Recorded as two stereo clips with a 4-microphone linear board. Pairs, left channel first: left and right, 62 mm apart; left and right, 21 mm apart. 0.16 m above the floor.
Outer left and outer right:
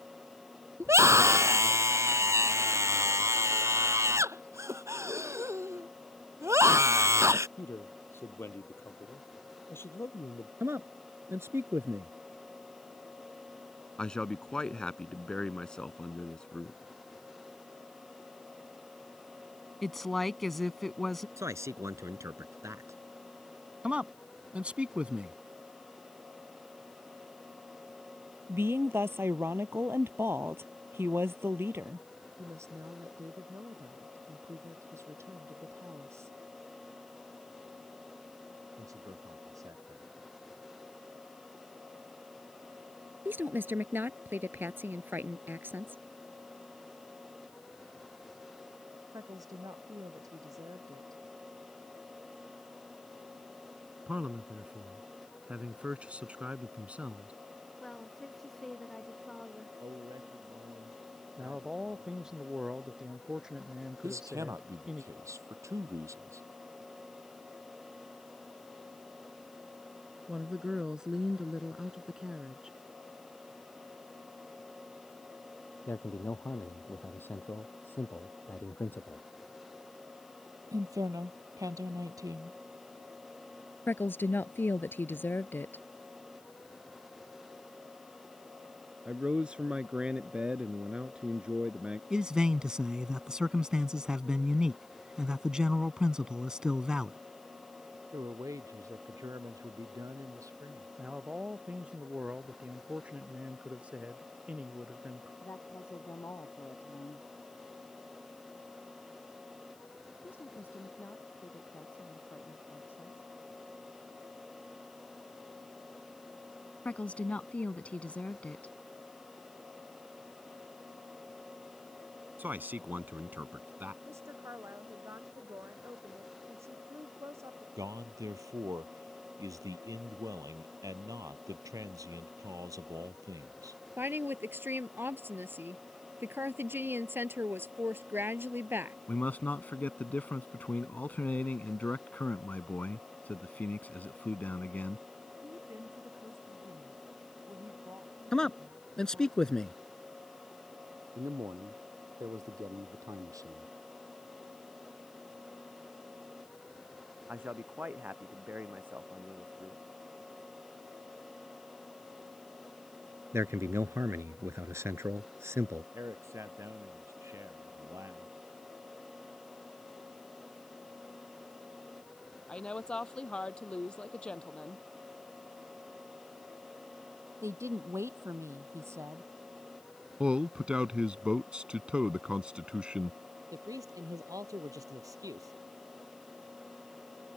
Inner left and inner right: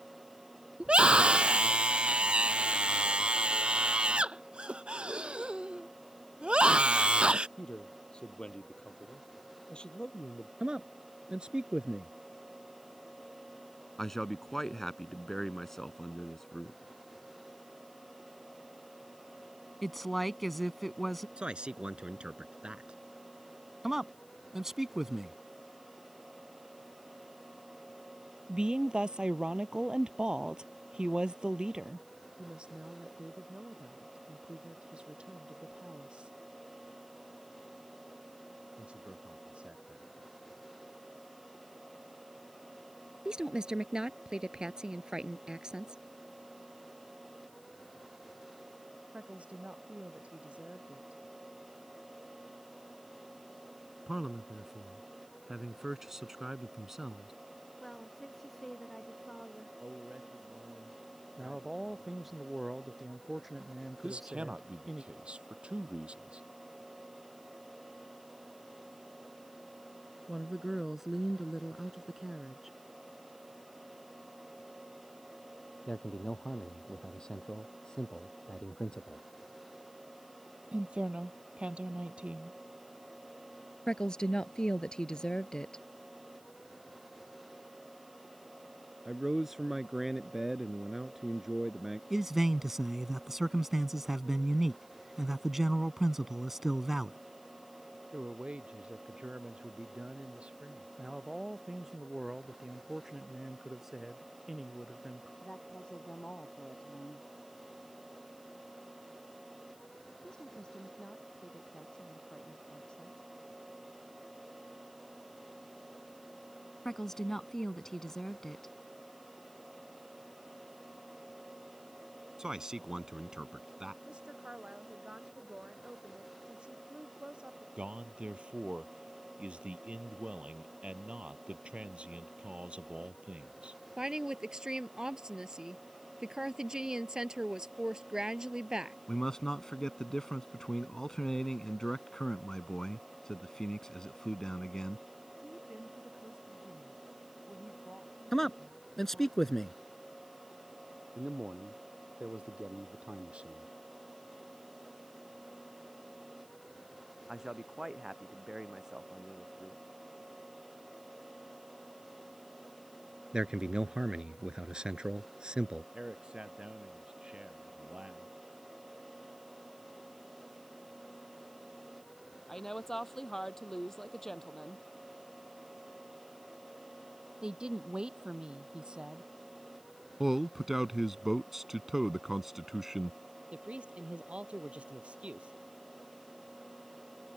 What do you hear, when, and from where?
0.8 s a scream: 50° right (ahead or behind)
7.6 s a man speaking: 40° left (ahead or behind)
10.6 s a man speaking: 45° right (ahead or behind)
14.0 s a man speaking: 15° left (ahead or behind)
19.8 s a woman speaking: 5° left (ahead or behind)
21.4 s a man speaking: 55° right (ahead or behind)
23.8 s a man speaking: 20° right (ahead or behind)
28.5 s a woman speaking: 40° right (ahead or behind)
32.4 s a woman speaking: 50° right (ahead or behind)
38.8 s a man speaking: 65° right (ahead or behind)
43.2 s a woman speaking: 35° right (ahead or behind)
49.1 s a woman speaking: 75° right (ahead or behind)
54.1 s a man speaking: 20° right (ahead or behind)
57.8 s a woman speaking: centre (ahead or behind)
59.8 s a man speaking: 70° right (ahead or behind)
61.4 s a man speaking: 10° right (ahead or behind)
64.0 s a man speaking: 55° right (ahead or behind)
70.3 s a woman speaking: 10° right (ahead or behind)
75.9 s a man speaking: 30° left (ahead or behind)
80.7 s a woman speaking: 65° right (ahead or behind)
83.9 s a woman speaking: 35° left (ahead or behind)
89.0 s a man speaking: 20° right (ahead or behind)
92.1 s a man speaking: 10° right (ahead or behind)
98.1 s a man speaking: 60° right (ahead or behind)
101.0 s a man speaking: 20° right (ahead or behind)
105.4 s a woman speaking: 40° left (ahead or behind)
110.2 s a woman speaking: 35° left (ahead or behind)
116.8 s a woman speaking: 20° left (ahead or behind)
122.4 s a man speaking: 30° right (ahead or behind)
124.0 s a woman speaking: 45° right (ahead or behind)
127.8 s a man speaking: 65° right (ahead or behind)
134.0 s a woman speaking: 35° right (ahead or behind)
139.1 s a man speaking: 30° left (ahead or behind)
145.4 s a woman speaking: 40° right (ahead or behind)
148.3 s a man speaking: 10° left (ahead or behind)
151.2 s a man speaking: 65° right (ahead or behind)
157.3 s a man speaking: 30° right (ahead or behind)
163.3 s a man speaking: 45° right (ahead or behind)
165.9 s a man speaking: 50° right (ahead or behind)
172.5 s a woman speaking: 15° left (ahead or behind)
177.4 s a woman speaking: 50° right (ahead or behind)
180.2 s a man speaking: 15° right (ahead or behind)
183.5 s a man speaking: 65° right (ahead or behind)